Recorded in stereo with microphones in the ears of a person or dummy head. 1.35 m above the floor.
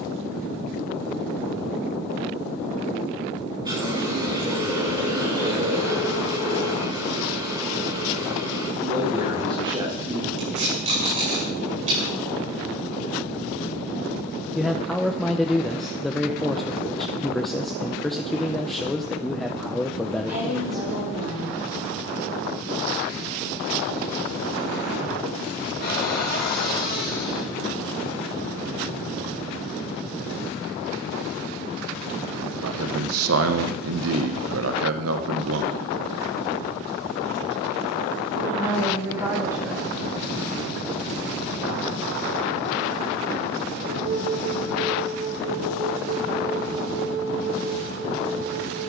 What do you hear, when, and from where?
3.6 s a running tap: 30° right (ahead or behind), 5 m
8.8 s a man speaking: 30° right (ahead or behind), 3 m
10.4 s tape being pulled: 50° right (ahead or behind), 6.5 m
14.5 s a man speaking: 10° left (ahead or behind), 0.6 m
20.2 s a woman speaking: 50° right (ahead or behind), 2.5 m
25.8 s a cupboard door: 40° left (ahead or behind), 3 m
32.6 s a man speaking: 70° right (ahead or behind), 0.9 m
38.4 s a woman speaking: 25° right (ahead or behind), 5 m
43.9 s a flute: 65° right (ahead or behind), 4 m